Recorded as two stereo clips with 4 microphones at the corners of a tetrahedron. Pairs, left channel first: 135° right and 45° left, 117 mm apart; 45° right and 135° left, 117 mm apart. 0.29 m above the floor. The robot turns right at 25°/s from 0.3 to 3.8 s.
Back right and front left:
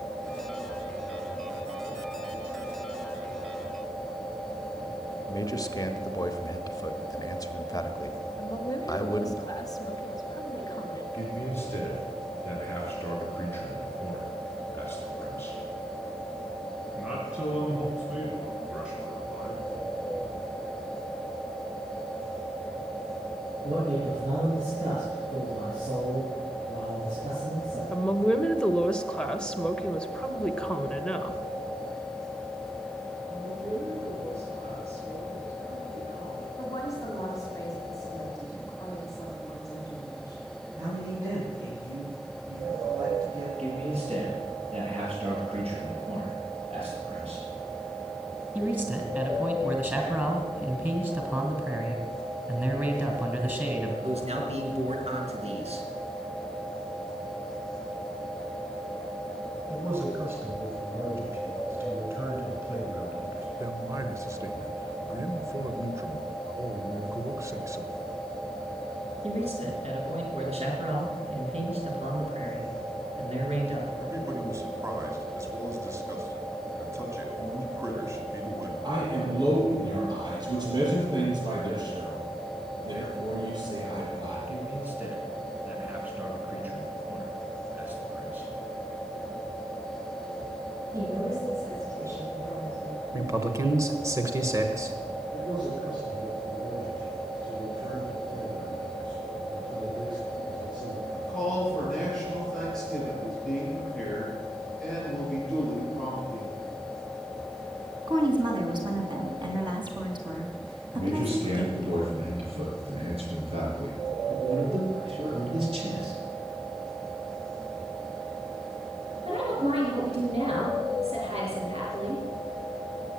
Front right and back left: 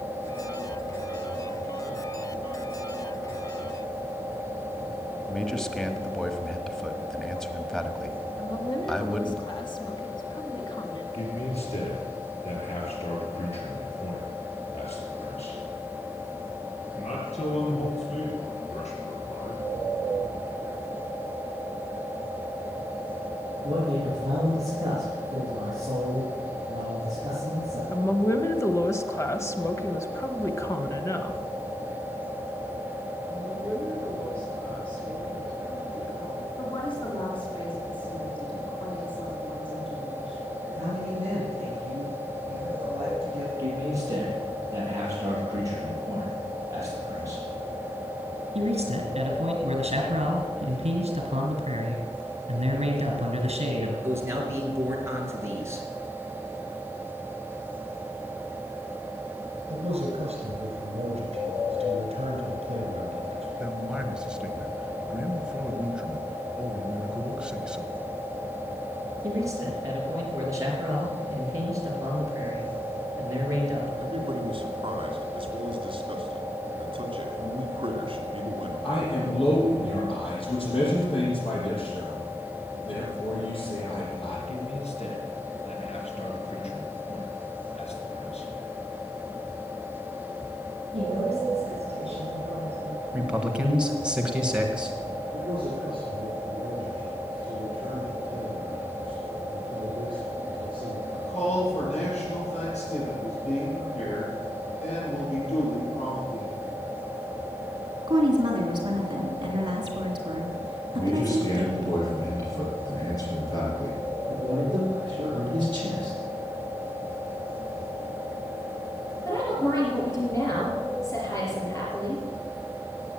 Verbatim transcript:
The Major scanned the boy from head to foot, then answered emphatically, I wouldn't. Class, smoking was probably common. Give me instead that half-starved creature in the corner, asked the prince. Not till one holds me, Rushmore replied. What a profound disgust filled my soul while discussing itself. Among women of the lowest class, smoking was probably common enough. He reached it at a point where the chaparral impinged upon the prairie, and there reined up under the shade of who was now being borne onto these. It was a custom with the larger pupils to return to the playground after. Now mine is a statement. I am full of nutriment. All medical books say so. He reached it at a point where the chaparral impinged upon the prairie, and there reined up. Everybody was surprised as well as disgusted that such a holy prayer should be the winner. I am low in your eyes, which measure things by their show. Therefore you say I am not. Give me instead that half-starved creature in the corner, asked the prince. He noticed this hesitation in Burlington. Republicans, sixty-six. It was a custom with the larger to return to the playground. Call for National Thanksgiving is being prepared and will be duly promulgated. Gordy's mother was one of them, and her last words were, Major scanned the boy from head to foot, and answered emphatically. One of them showed his chest. But I don't mind what we do now, said Hyacinth happily.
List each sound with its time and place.
5.3 s a man speaking: 125° right, 1.2 m
8.4 s a woman speaking: 80° right, 1.7 m
11.1 s a man speaking: 65° right, 5.5 m
17.0 s a man speaking: 35° right, 4.5 m
23.6 s a man speaking: 75° left, 7 m
27.9 s a woman speaking: 60° right, 1.1 m
33.3 s a woman speaking: 35° left, 4 m
36.6 s a woman speaking: 75° right, 2.5 m
40.8 s a woman speaking: 100° left, 10 m
43.6 s a man speaking: 75° left, 8.5 m
48.5 s a man speaking: 120° left, 3 m
54.0 s a man speaking: 70° left, 3.5 m
59.7 s a man speaking: 115° left, 3 m
63.6 s a man speaking: 65° left, 1.2 m
69.2 s a man speaking: 75° left, 4.5 m
74.0 s a man speaking: 105° left, 2.5 m
78.8 s a man speaking: 10° right, 6 m
84.5 s a man speaking: 30° right, 4 m
90.9 s a woman speaking: 105° left, 8.5 m
93.1 s a man speaking: 65° left, 1.3 m
95.3 s a man speaking: 95° left, 5 m
101.1 s a man speaking: 50° right, 6 m
108.1 s a woman speaking: 90° left, 3.5 m
110.9 s a man speaking: 10° left, 5.5 m
114.3 s a man speaking: 85° left, 6.5 m
119.2 s a woman speaking: 20° left, 5.5 m